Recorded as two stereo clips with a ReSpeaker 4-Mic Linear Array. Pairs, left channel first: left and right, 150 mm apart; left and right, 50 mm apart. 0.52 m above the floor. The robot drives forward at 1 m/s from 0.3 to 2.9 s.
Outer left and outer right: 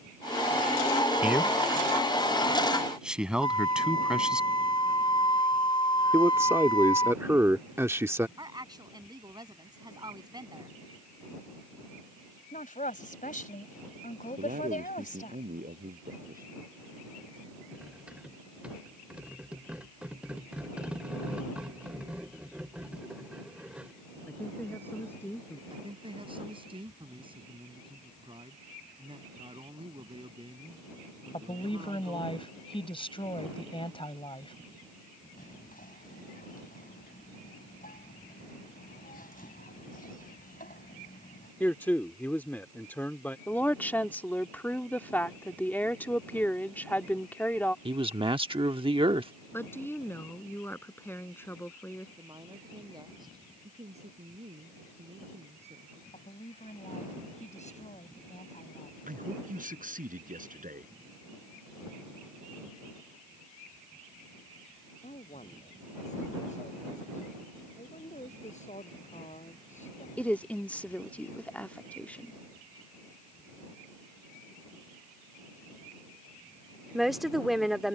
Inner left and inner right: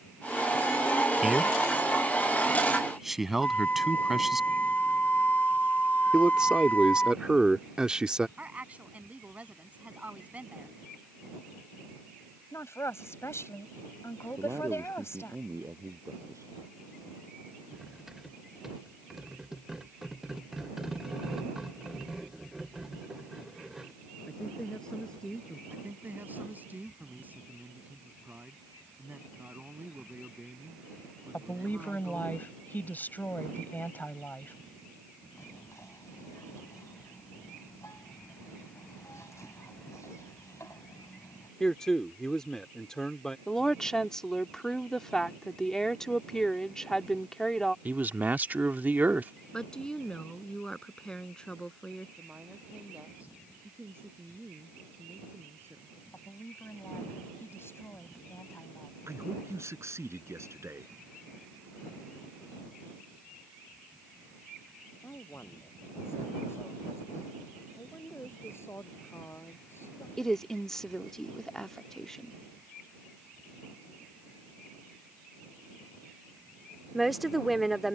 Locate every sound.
1.2 s a man speaking: 10° right (ahead or behind); by 4.4 s 5° right (ahead or behind)
3.4 s a flute: 30° left (ahead or behind)
6.1 s a man speaking: 15° right (ahead or behind)
8.4 s a woman speaking: 30° right (ahead or behind)
12.5 s a woman speaking: 60° left (ahead or behind)
14.4 s a man speaking: 75° right (ahead or behind)
17.7 s cutlery clinking: 5° right (ahead or behind)
24.3 s a man speaking: 15° left (ahead or behind)
25.7 s a man speaking: 35° right (ahead or behind)
31.3 s a woman speaking: 35° left (ahead or behind)
35.4 s whispering: 75° left (ahead or behind)
41.6 s a man speaking: 15° left (ahead or behind)
43.5 s a woman speaking: 10° left (ahead or behind)
47.9 s a man speaking: 35° right (ahead or behind)
49.5 s a woman speaking: 15° left (ahead or behind)
52.2 s a woman speaking: 30° right (ahead or behind)
53.6 s a woman speaking: 45° right (ahead or behind)
56.1 s a woman speaking: 50° left (ahead or behind)
59.1 s a man speaking: 65° right (ahead or behind)
65.0 s a man speaking: 50° left (ahead or behind)
70.2 s a woman speaking: 10° left (ahead or behind)
76.9 s a woman speaking: centre (ahead or behind)